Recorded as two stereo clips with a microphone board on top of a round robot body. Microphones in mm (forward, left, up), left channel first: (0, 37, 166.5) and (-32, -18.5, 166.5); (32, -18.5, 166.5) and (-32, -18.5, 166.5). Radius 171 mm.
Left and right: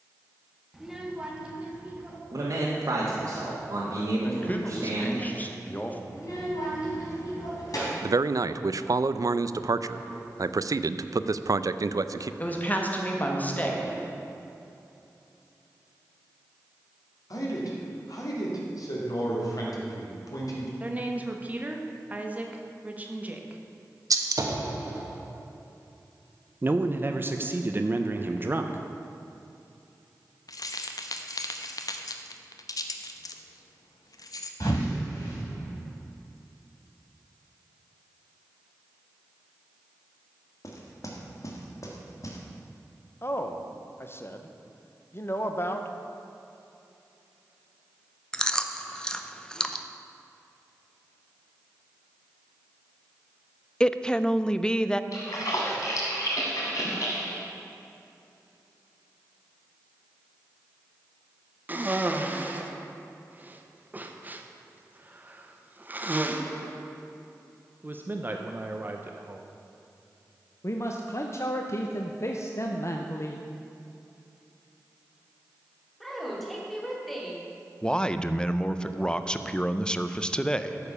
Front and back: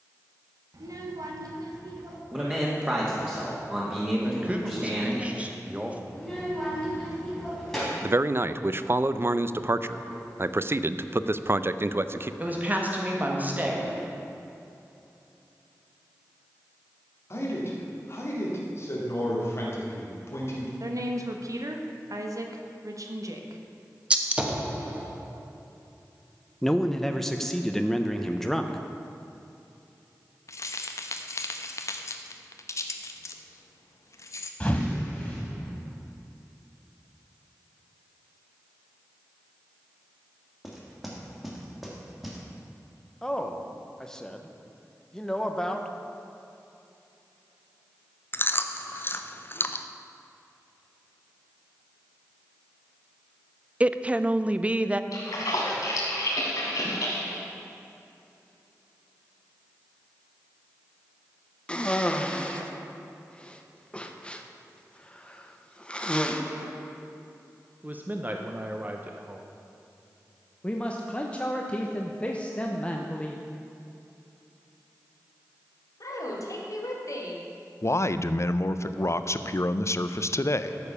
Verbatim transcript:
When a man prides himself on being able to understand and The very night which followed Marnie's departure, I proceeded to put this project into execution. It was passed to me by mistake. Their names were Peter, Isaac, Rich, and Jake. No one had ever succeeded in rendering him drunk. Oh, I said, you know about... It can only be that... It was midnight when I arrived at home. We must clench our teeth and face them manfully. Oh, take me with thee. Why do metamorphic rocks appear on the surface today?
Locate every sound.
0.7 s a child speaking: 155° left, 1.4 m; by 2.2 s 175° left, 3 m
2.3 s a man speaking: 120° right, 1.8 m
4.2 s a man speaking: 115° left, 1.5 m
6.1 s a child speaking: 85° left, 4 m
8.0 s a man speaking: 135° right, 0.5 m
12.4 s a woman speaking: 120° left, 1.8 m
17.3 s a man speaking: 45° left, 2.5 m
20.8 s a woman speaking: 175° left, 1.4 m
24.1 s a gunshot: 110° right, 1.2 m
26.6 s a man speaking: 85° right, 0.7 m
30.5 s keys jangling: 35° left, 0.5 m
34.6 s a thud: 75° left, 0.7 m
40.6 s knocking: 90° left, 1.6 m
43.2 s a man speaking: 75° left, 1.1 m
48.3 s chewing: 10° right, 0.8 m
53.8 s a woman speaking: 130° left, 0.6 m
55.1 s a splash: 25° left, 1.4 m
61.7 s a cough: 70° right, 1.3 m
67.8 s a man speaking: 145° right, 0.9 m
70.6 s a man speaking: 60° left, 0.9 m
76.0 s a woman speaking: 30° right, 2 m
77.8 s a man speaking: 10° right, 0.6 m